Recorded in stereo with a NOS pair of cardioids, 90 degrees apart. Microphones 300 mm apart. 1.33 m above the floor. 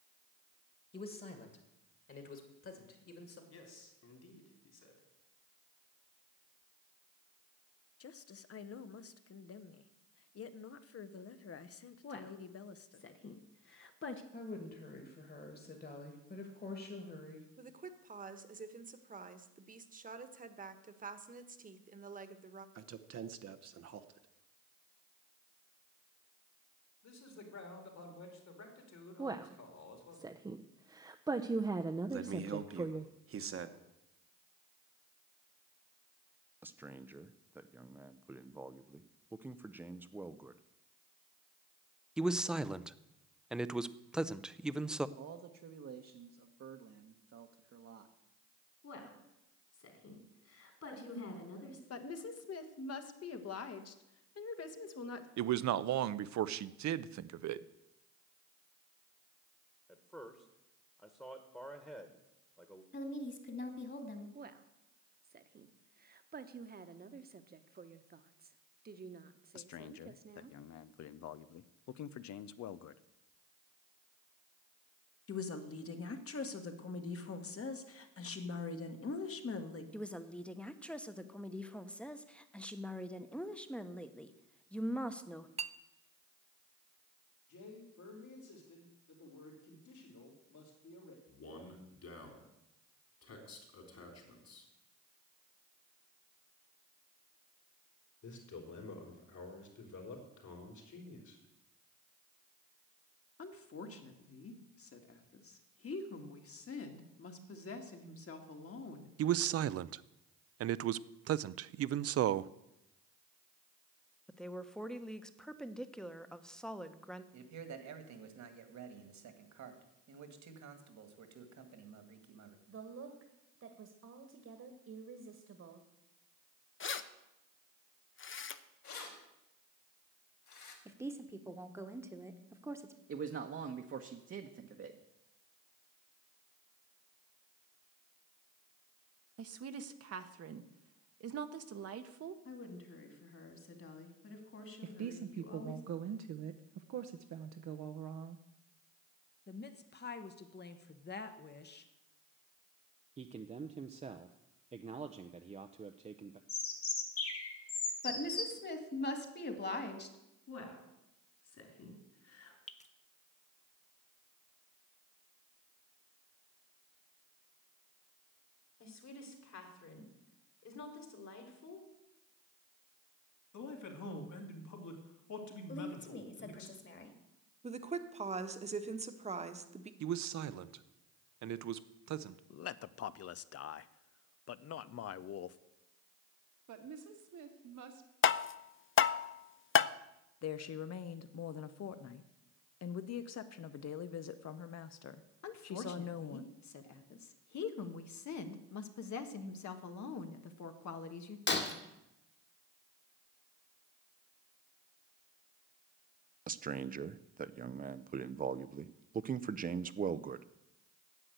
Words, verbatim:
He was silent, and it was pleasant even so. Yes, indeed, he said. Justice, I know, must condemn me, yet not for the letter I sent well, to Lady Bellaston, said he. But I wouldn't hurry for her, said Dolly, but of course you'll hurry. With a quick pause, as if in surprise, the beast shot its head back to fasten its teeth in the leg of the rock. I took ten steps and halted. This is the ground upon which the rectitude of well, his cause was, said he. But you had another Let subject me help for you, he said. A stranger, that young man put in volubly, looking for James Wellgood. He was silent, and it was pleasant even so. All the tribulations of Birdland fell to her lot. Well, said he, but you had another... But Missus Smith must be obliged, and her business will not... It was not long before she did think of it. At first, I saw it far ahead, like a... Palamedes could not behold them. Well, said he, but you had another subject for your thoughts. Did you not say? A stranger, so that young man put in volubly, looking for James Wellgood. She was a leading actress of the Comédie Française, and she married an Englishman lately. She was a leading actress of the Comédie Française, and she married an Englishman lately. You must know. Jane firmly insisted that the word conditional must be erased. One down. Text attachments. This dilemma of ours developed Tom's genius. Unfortunately, said Athos, he whom we send must possess in himself alone. He was silent, and it was pleasant even so. But they were forty leagues perpendicular of solid grunt. It appeared that everything was not yet ready in the second cart, in which two constables were to accompany Mavriki Mavrik. The look that was altogether irresistible. If decent people won't go into it, of course it's... It was not long before she did think of it. My sweetest Catherine, is not this delightful? I wouldn't hurry for her, said Dolly, but of course she'll If hurry. Decent people always... won't go into it, of course it's bound to go all wrong. The mince pie was to blame for that wish. He condemned himself, acknowledging that he ought to have taken... But, but Missus Smith must be obliged. Well, said he. My sweetest Catherine, is not this delightful? The life at home and in public ought to be manifold. Leave it to me, said Princess Mary. With a quick pause, as if in surprise, the be- He was silent, and it was pleasant. Let the populace die, but not my wolf. But Missus Smith must... There she remained more than a fortnight, and with the exception of a daily visit from her master, she saw no one, said Athos. He whom we send must possess in himself alone the four qualities you... A stranger, that young man put in volubly, looking for James Wellgood.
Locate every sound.
0.9 s a man speaking: 30° left, 1.9 m; by 3.4 s 50° left, 2.5 m
3.5 s a man speaking: 50° left, 3.5 m
8.0 s a woman speaking: 50° left, 1.0 m
12.0 s a woman speaking: 40° left, 1.1 m
14.3 s a woman speaking: 30° left, 2.0 m
17.6 s a woman speaking: 25° right, 1.4 m
22.8 s a man speaking: 55° right, 0.9 m
27.0 s a man speaking: 60° left, 3.5 m
29.2 s a woman speaking: 10° right, 0.7 m
32.1 s a man speaking: 45° right, 1.3 m
36.6 s a man speaking: 5° right, 0.6 m
42.2 s a man speaking: straight ahead, 0.6 m
45.2 s a man speaking: 50° right, 1.2 m
48.8 s a woman speaking: 50° left, 3.5 m
51.9 s a woman speaking: 50° left, 1.6 m
55.4 s a man speaking: 60° right, 0.7 m
59.9 s a man speaking: 5° left, 1.5 m
62.9 s a woman speaking: 35° left, 2 m
64.3 s a woman speaking: 30° right, 1.3 m
69.5 s a man speaking: 65° left, 0.7 m
75.3 s a woman speaking: 45° left, 1.7 m
79.9 s a woman speaking: 5° left, 1.1 m
85.6 s a clink: 20° right, 0.6 m
87.5 s a man speaking: 70° left, 3.5 m
91.3 s a man speaking: 55° left, 4 m
98.2 s a man speaking: 65° left, 4 m
103.4 s a woman speaking: 45° left, 2 m
109.2 s a man speaking: 50° right, 0.5 m
114.3 s a woman speaking: straight ahead, 1.1 m
117.3 s a man speaking: 60° right, 2 m
122.7 s a woman speaking: 50° right, 1.8 m
126.8 s keys jangling: 40° left, 0.8 m
128.8 s keys jangling: 65° left, 3 m
130.8 s a woman speaking: 10° right, 1.3 m
133.1 s a man speaking: 40° right, 1.1 m
139.4 s a woman speaking: 50° right, 1.1 m
142.4 s a woman speaking: 45° left, 2.5 m
144.8 s a woman speaking: 60° right, 0.9 m
149.5 s a woman speaking: 35° left, 1.1 m
153.2 s a man speaking: 20° right, 0.7 m
156.5 s a bird: 45° left, 2.5 m
158.0 s a woman speaking: 35° left, 2 m
160.5 s a woman speaking: 55° left, 4 m
162.7 s dripping: 20° left, 1.1 m
168.8 s a woman speaking: 55° left, 3.5 m
173.5 s a man speaking: 65° left, 2.5 m
175.7 s a woman speaking: 35° left, 2 m
177.6 s a woman speaking: 20° right, 1.2 m
180.0 s a man speaking: 60° right, 0.9 m
182.5 s a man speaking: 55° left, 0.6 m
186.7 s a woman speaking: 70° right, 1.8 m
188.2 s tapping: 40° left, 0.5 m
190.4 s a woman speaking: 55° left, 0.8 m
195.4 s a woman speaking: 65° left, 1.3 m
201.5 s breaking glass: 35° left, 1.9 m
206.5 s a man speaking: 25° right, 0.6 m